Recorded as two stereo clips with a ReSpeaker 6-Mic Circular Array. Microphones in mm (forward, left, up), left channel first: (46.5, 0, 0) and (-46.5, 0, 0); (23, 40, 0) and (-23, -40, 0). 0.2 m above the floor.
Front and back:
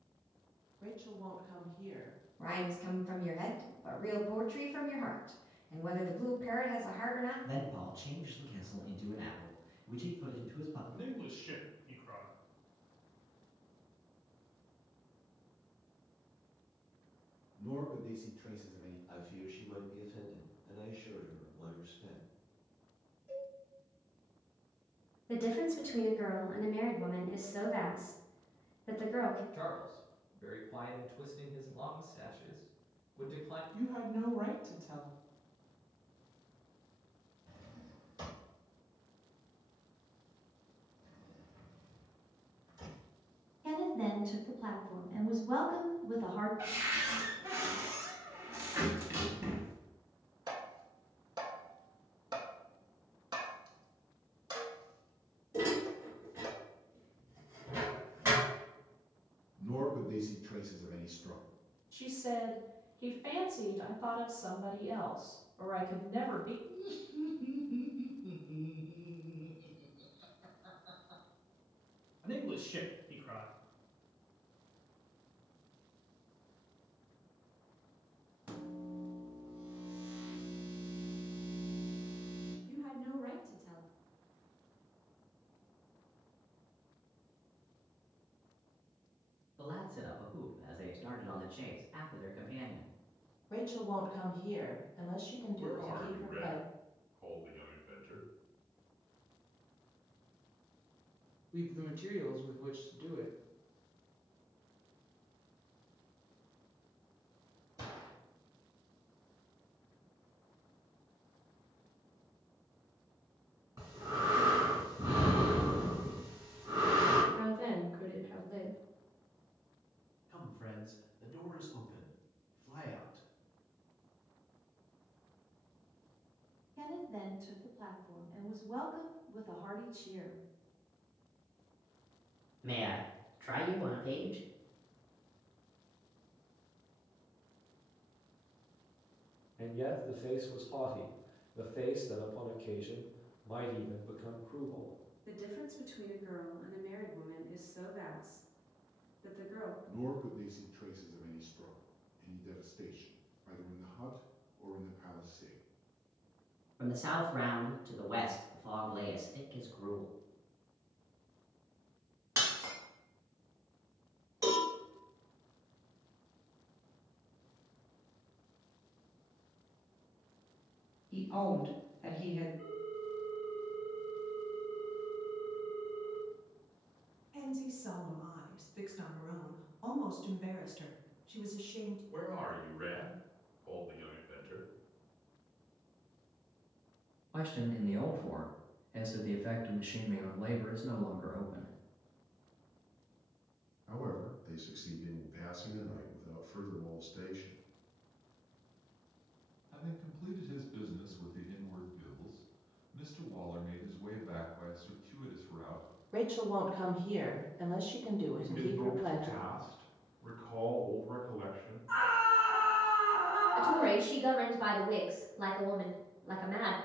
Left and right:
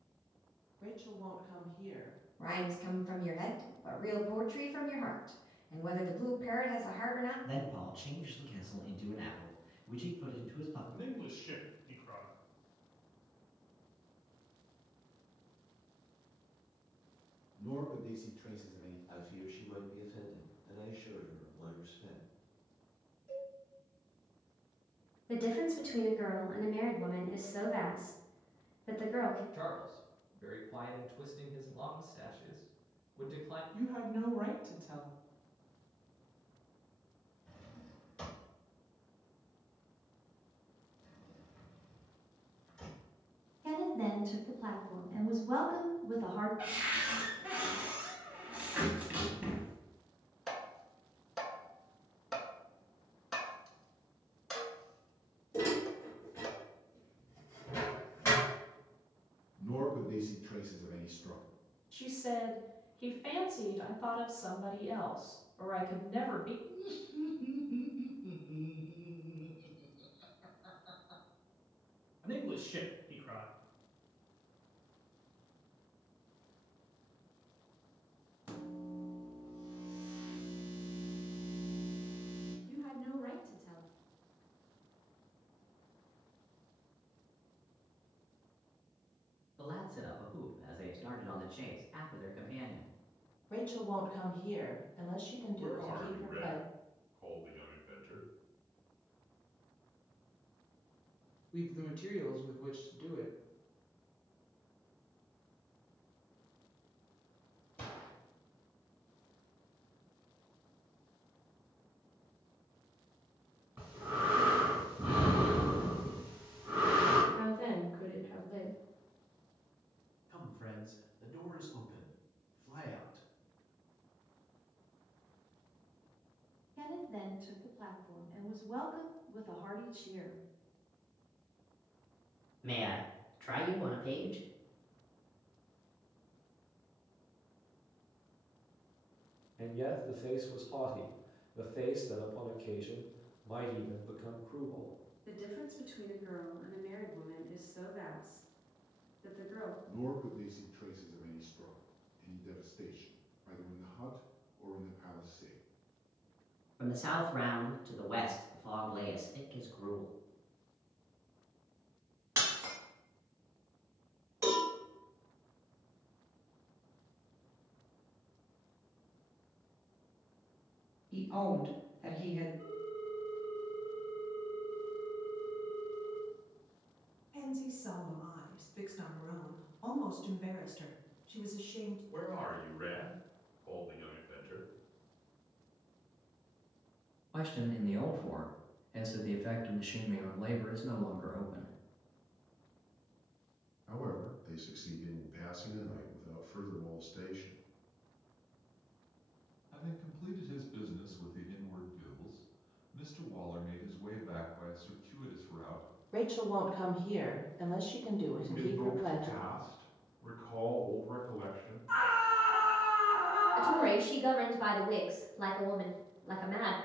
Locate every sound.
0.8 s a woman speaking: 150° left, 1.5 m
2.4 s a woman speaking: 60° left, 1.8 m
7.4 s a man speaking: 155° left, 1.5 m
10.9 s a man speaking: 80° left, 1.5 m
17.6 s a man speaking: 125° left, 1.8 m
19.1 s a man speaking: 70° left, 1.8 m
23.3 s a cowbell: 140° right, 1.2 m
25.3 s a woman speaking: 5° left, 1.0 m
29.5 s a man speaking: 55° right, 1.5 m
33.7 s a woman speaking: 160° right, 1.0 m
37.5 s a drawer: 140° left, 1.0 m
43.6 s a woman speaking: 120° right, 1.3 m
46.6 s a cupboard door: 170° right, 0.6 m
50.5 s tapping: 145° left, 0.6 m
55.5 s dishes clattering: 115° left, 1.7 m
59.6 s a man speaking: straight behind, 1.5 m
61.9 s a woman speaking: 140° left, 1.3 m
66.6 s laughter: 140° left, 1.3 m
72.2 s a man speaking: 140° right, 1.5 m
78.5 s a microwave: 140° right, 1.3 m
82.7 s a woman speaking: 100° left, 1.7 m
89.6 s a man speaking: 155° left, 1.0 m
93.5 s a woman speaking: 10° left, 1.0 m
95.6 s a man speaking: 135° right, 1.1 m
101.5 s a woman speaking: 130° left, 1.3 m
107.8 s a gunshot: 130° left, 1.3 m
113.8 s breathing: 175° left, 1.8 m
117.3 s a woman speaking: 105° left, 1.9 m
120.3 s a man speaking: 55° left, 1.5 m
126.8 s a woman speaking: 165° right, 1.1 m
132.6 s a man speaking: 135° left, 1.5 m
139.6 s a man speaking: 30° right, 1.0 m
145.2 s a woman speaking: straight behind, 1.3 m
149.9 s a man speaking: 175° right, 1.4 m
156.8 s a man speaking: 135° left, 1.8 m
162.4 s breaking glass: 150° right, 0.9 m
164.4 s a cowbell: 165° right, 1.8 m
171.1 s a woman speaking: 55° right, 1.1 m
172.6 s a ringtone: 95° left, 1.0 m
177.3 s a woman speaking: 95° left, 1.2 m
182.1 s a man speaking: 90° left, 1.3 m
187.3 s a man speaking: 155° left, 1.0 m
193.9 s a man speaking: 150° left, 1.5 m
199.7 s a man speaking: 115° left, 1.0 m
206.1 s a woman speaking: 125° left, 1.2 m
208.4 s a man speaking: 90° left, 1.8 m
211.9 s a scream: 160° left, 1.5 m
213.6 s a woman speaking: 125° left, 1.2 m